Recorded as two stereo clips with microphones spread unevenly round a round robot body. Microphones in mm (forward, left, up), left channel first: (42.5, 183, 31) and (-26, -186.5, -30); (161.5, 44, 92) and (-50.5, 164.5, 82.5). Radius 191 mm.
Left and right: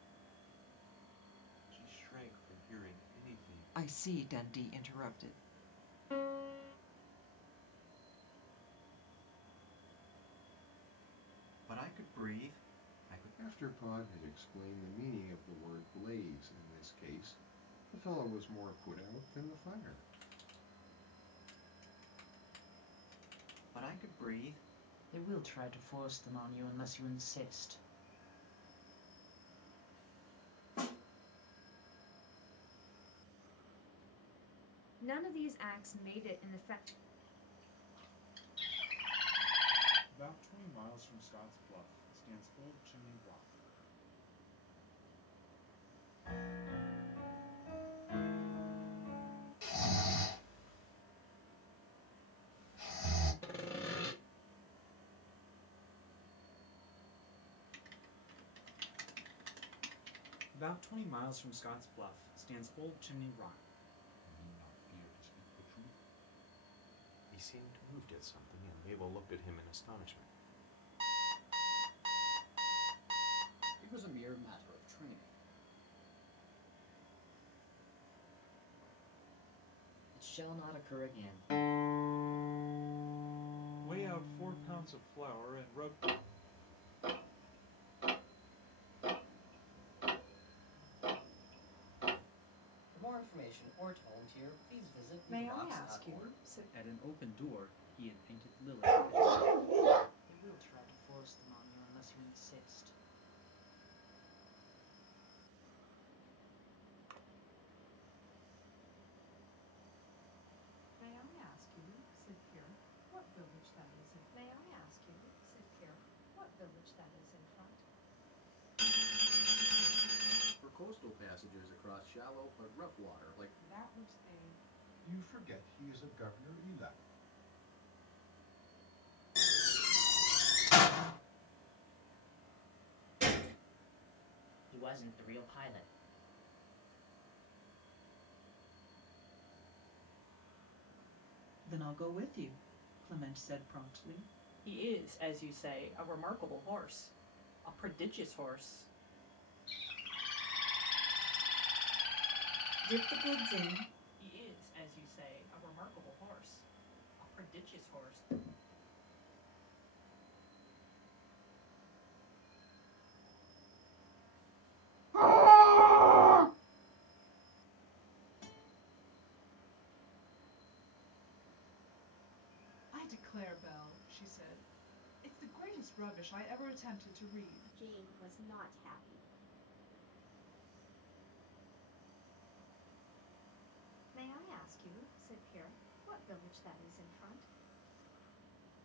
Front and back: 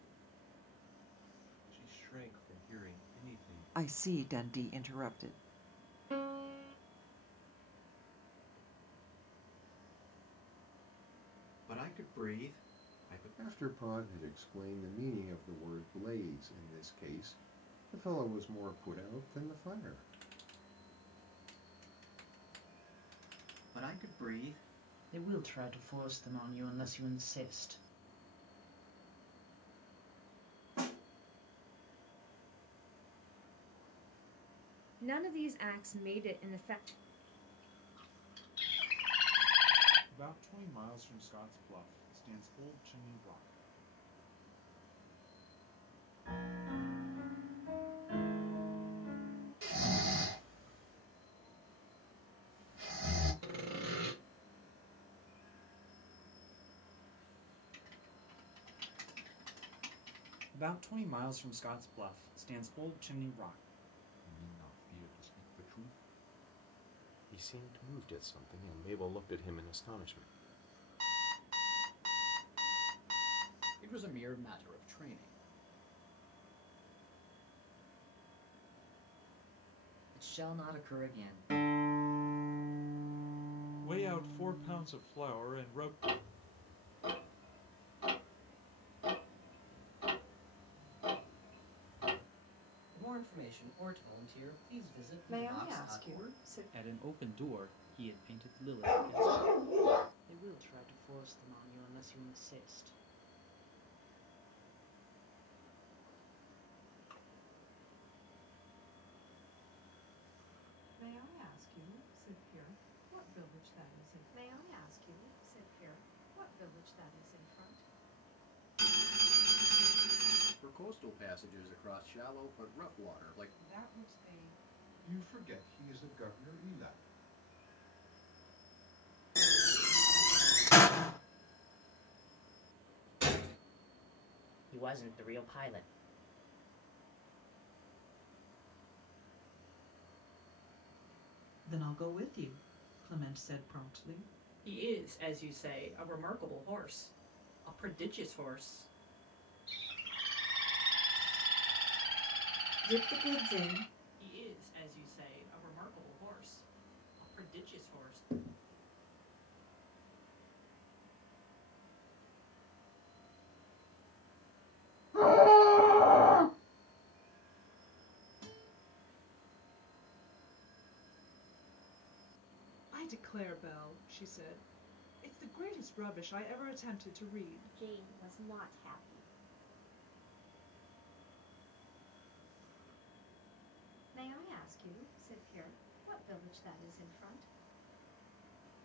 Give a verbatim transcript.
She shrank from hearing anything. "I see," Dundee interrupted. But I could breathe. I could... After Pod had explained the meaning of the word blaze in this case, the fellow was more put out than the fire. But I could breathe. They will try to force them on you unless you insist. None of these acts made it in effect. About twenty miles from Scotts Bluff stands Old Chimney Rock. About twenty miles from Scotts Bluff stands Old Chimney Rock. You need not fear to speak the truth. He seemed moved at something, and Mabel looked at him in astonishment. It was a mere matter of training. It shall not occur again. Weigh out four pounds of flour and rub... For more information or to volunteer, please visit May I ask you? At an open door, he had painted Lily. They will try to force them on you unless you insist. May I ask you, said Pierre, what village that is in? May I ask you, said Pierre, what village that is in front? For coastal passages across shallow but rough water, like... That was a... You forget he is a governor-elect. He wasn't the real pilot. Then I'll go with you, Clement said promptly. He is, as you say, a remarkable horse. A prodigious horse. Dip the goods in. He is, as you say, a remarkable horse. A prodigious horse. I declare, Belle, she said, it's the greatest rubbish I ever attempted to read. Jane was not happy. May I ask you, said Pierre, what village that is in front?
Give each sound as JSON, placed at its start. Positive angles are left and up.
{"t": 1.7, "sound": "a man speaking", "azimuth_deg": 180, "distance_m": 1.4}
{"t": 3.8, "sound": "a woman speaking", "azimuth_deg": 80, "distance_m": 0.5}
{"t": 6.1, "sound": "a piano", "azimuth_deg": 175, "distance_m": 1.0}
{"t": 11.7, "sound": "a man speaking", "azimuth_deg": -75, "distance_m": 0.9}
{"t": 13.4, "sound": "a man speaking", "azimuth_deg": 105, "distance_m": 0.7}
{"t": 20.1, "sound": "tapping", "azimuth_deg": 150, "distance_m": 1.4}
{"t": 23.7, "sound": "a man speaking", "azimuth_deg": 110, "distance_m": 1.2}
{"t": 25.1, "sound": "a woman speaking", "azimuth_deg": 105, "distance_m": 1.1}
{"t": 30.8, "sound": "a snare drum", "azimuth_deg": 150, "distance_m": 1.0}
{"t": 35.0, "sound": "a woman speaking", "azimuth_deg": 130, "distance_m": 0.5}
{"t": 36.9, "sound": "chewing", "azimuth_deg": -170, "distance_m": 1.3}
{"t": 38.6, "sound": "a bird", "azimuth_deg": 0, "distance_m": 0.6}
{"t": 40.1, "sound": "a man speaking", "azimuth_deg": 150, "distance_m": 0.7}
{"t": 46.2, "sound": "a piano", "azimuth_deg": 125, "distance_m": 1.7}
{"t": 49.6, "sound": "snoring", "azimuth_deg": 135, "distance_m": 1.6}
{"t": 53.4, "sound": "sawing", "azimuth_deg": 155, "distance_m": 0.8}
{"t": 57.7, "sound": "writing", "azimuth_deg": -165, "distance_m": 0.5}
{"t": 60.5, "sound": "a man speaking", "azimuth_deg": 130, "distance_m": 0.8}
{"t": 64.2, "sound": "a man speaking", "azimuth_deg": 30, "distance_m": 0.9}
{"t": 67.3, "sound": "a man speaking", "azimuth_deg": 40, "distance_m": 0.7}
{"t": 71.0, "sound": "an alarm clock", "azimuth_deg": 180, "distance_m": 0.9}
{"t": 73.8, "sound": "a man speaking", "azimuth_deg": -135, "distance_m": 0.5}
{"t": 80.2, "sound": "a man speaking", "azimuth_deg": 155, "distance_m": 0.9}
{"t": 81.5, "sound": "a guitar", "azimuth_deg": 100, "distance_m": 1.0}
{"t": 83.8, "sound": "a man speaking", "azimuth_deg": -5, "distance_m": 0.6}
{"t": 86.0, "sound": "ticking", "azimuth_deg": -165, "distance_m": 1.3}
{"t": 92.9, "sound": "a man speaking", "azimuth_deg": 145, "distance_m": 1.5}
{"t": 95.3, "sound": "a woman speaking", "azimuth_deg": -155, "distance_m": 1.2}
{"t": 96.7, "sound": "a man speaking", "azimuth_deg": 140, "distance_m": 0.5}
{"t": 98.8, "sound": "a dog barking", "azimuth_deg": -105, "distance_m": 0.9}
{"t": 100.3, "sound": "a woman speaking", "azimuth_deg": 105, "distance_m": 0.9}
{"t": 107.1, "sound": "a splash", "azimuth_deg": -75, "distance_m": 0.6}
{"t": 111.0, "sound": "a woman speaking", "azimuth_deg": 160, "distance_m": 1.5}
{"t": 114.3, "sound": "a woman speaking", "azimuth_deg": 160, "distance_m": 1.6}
{"t": 118.8, "sound": "a phone ringing", "azimuth_deg": 170, "distance_m": 1.5}
{"t": 120.6, "sound": "a man speaking", "azimuth_deg": -10, "distance_m": 1.0}
{"t": 123.6, "sound": "a woman speaking", "azimuth_deg": 110, "distance_m": 1.3}
{"t": 125.0, "sound": "a man speaking", "azimuth_deg": 145, "distance_m": 1.8}
{"t": 129.3, "sound": "a door slam", "azimuth_deg": 50, "distance_m": 0.6}
{"t": 133.2, "sound": "a gunshot", "azimuth_deg": -175, "distance_m": 1.2}
{"t": 134.7, "sound": "a man speaking", "azimuth_deg": 50, "distance_m": 1.0}
{"t": 141.7, "sound": "a woman speaking", "azimuth_deg": -170, "distance_m": 1.4}
{"t": 144.7, "sound": "a woman speaking", "azimuth_deg": -175, "distance_m": 1.3}
{"t": 149.7, "sound": "a bird", "azimuth_deg": 130, "distance_m": 1.8}
{"t": 152.8, "sound": "a woman speaking", "azimuth_deg": -135, "distance_m": 1.1}
{"t": 154.2, "sound": "a woman speaking", "azimuth_deg": 155, "distance_m": 1.7}
{"t": 158.3, "sound": "a thud", "azimuth_deg": 80, "distance_m": 0.8}
{"t": 165.1, "sound": "a scream", "azimuth_deg": -80, "distance_m": 1.0}
{"t": 168.4, "sound": "a guitar", "azimuth_deg": 125, "distance_m": 1.2}
{"t": 172.9, "sound": "a woman speaking", "azimuth_deg": 25, "distance_m": 0.9}
{"t": 177.6, "sound": "a woman speaking", "azimuth_deg": -175, "distance_m": 0.7}
{"t": 184.1, "sound": "a woman speaking", "azimuth_deg": 125, "distance_m": 1.7}